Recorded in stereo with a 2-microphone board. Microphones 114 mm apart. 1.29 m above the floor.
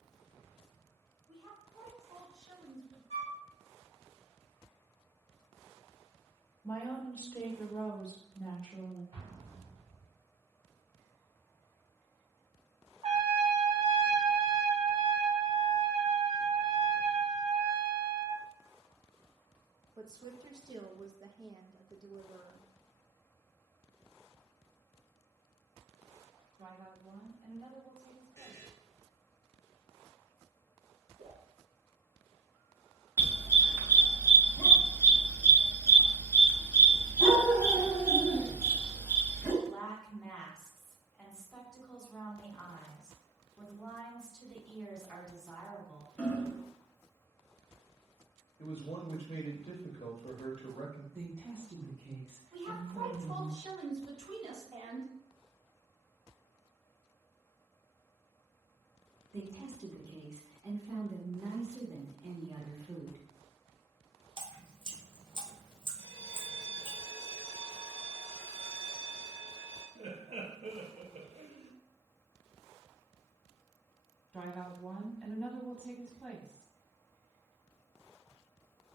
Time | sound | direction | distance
1.3 | a woman speaking | 65° right (ahead or behind) | 1.6 m
3.1 | a flute | 60° right (ahead or behind) | 1.0 m
6.6 | a woman speaking | 10° left (ahead or behind) | 1.1 m
9.1 | an explosion | 75° right (ahead or behind) | 1.9 m
13.0 | a trumpet | 65° right (ahead or behind) | 0.6 m
20.0 | a woman speaking | 35° right (ahead or behind) | 0.5 m
26.6 | a woman speaking | 80° right | 1.9 m
28.4 | a buzzer | 25° left (ahead or behind) | 0.7 m
31.2 | a whoosh | 60° right (ahead or behind) | 0.6 m
33.2 | a dog barking | 20° right (ahead or behind) | 1.6 m
39.6 | a woman speaking | 5° left (ahead or behind) | 1.3 m
46.2 | hammering | 10° left (ahead or behind) | 0.6 m
48.6 | a man speaking | 70° left (ahead or behind) | 0.7 m
51.1 | a woman speaking | 30° right (ahead or behind) | 1.1 m
52.5 | a woman speaking | 70° right (ahead or behind) | 1.9 m
59.3 | a woman speaking | 30° right (ahead or behind) | 1.2 m
64.4 | dripping | 45° right (ahead or behind) | 0.7 m
66.0 | a bell | 60° right (ahead or behind) | 1.0 m
70.0 | laughter | 60° right (ahead or behind) | 0.7 m
74.3 | a woman speaking | 5° left (ahead or behind) | 0.7 m